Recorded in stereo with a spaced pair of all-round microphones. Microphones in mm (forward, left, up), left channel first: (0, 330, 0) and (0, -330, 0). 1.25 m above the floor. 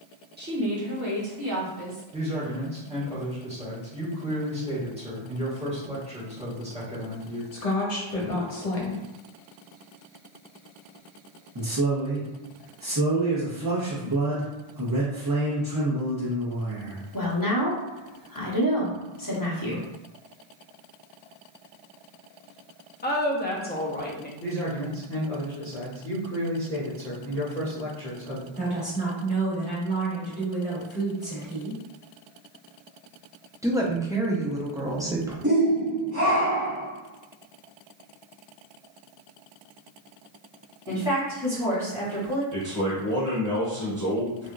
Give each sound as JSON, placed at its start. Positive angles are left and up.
{"t": 0.4, "sound": "a woman speaking", "side_deg": -15, "distance_m": 1.0}
{"t": 2.1, "sound": "a man speaking", "side_deg": -10, "distance_m": 1.5}
{"t": 7.5, "sound": "a woman speaking", "side_deg": 65, "distance_m": 1.0}
{"t": 11.6, "sound": "a man speaking", "side_deg": -35, "distance_m": 0.8}
{"t": 17.1, "sound": "a woman speaking", "side_deg": 30, "distance_m": 1.0}
{"t": 23.0, "sound": "a woman speaking", "side_deg": 15, "distance_m": 0.6}
{"t": 24.4, "sound": "a man speaking", "side_deg": 20, "distance_m": 1.0}
{"t": 28.6, "sound": "a woman speaking", "side_deg": -10, "distance_m": 1.8}
{"t": 33.6, "sound": "a woman speaking", "side_deg": -5, "distance_m": 0.6}
{"t": 35.4, "sound": "a shout", "side_deg": -20, "distance_m": 1.7}
{"t": 40.9, "sound": "a woman speaking", "side_deg": 25, "distance_m": 1.6}
{"t": 42.5, "sound": "a man speaking", "side_deg": 25, "distance_m": 1.9}